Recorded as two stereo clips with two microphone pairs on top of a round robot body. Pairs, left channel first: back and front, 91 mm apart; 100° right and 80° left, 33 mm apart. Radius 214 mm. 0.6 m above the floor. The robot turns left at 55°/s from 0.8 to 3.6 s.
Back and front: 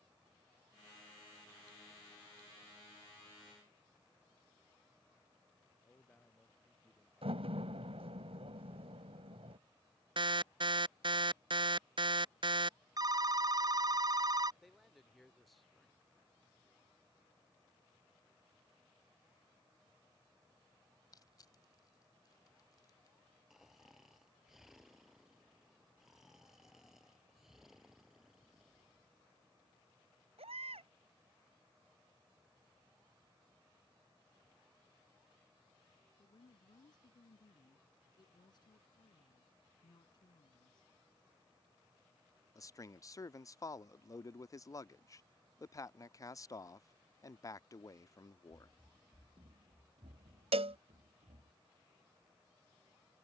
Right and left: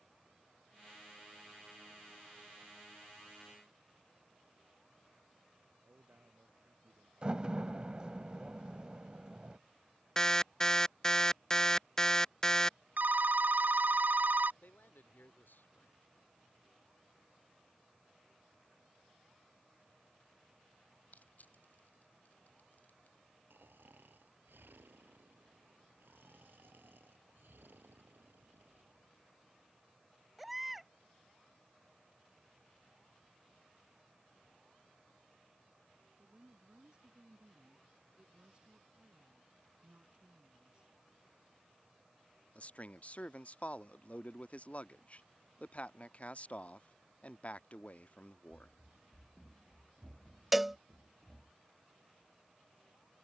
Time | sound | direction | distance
5.8 | a man speaking | 100° left | ?
7.2 | a door slam | 15° left | ?
10.2 | an alarm | 35° right | ?
13.0 | a phone ringing | 45° left | ?
14.6 | a man speaking | 100° right | ?
21.1 | crushing | 135° right | ?
23.5 | snoring | 80° left | ?
30.4 | a baby crying | 10° right | ?
36.2 | a woman speaking | 140° left | ?
42.5 | a man speaking | 140° right | ?
48.5 | running footsteps | 80° right | ?
50.5 | a cowbell | 10° right | ?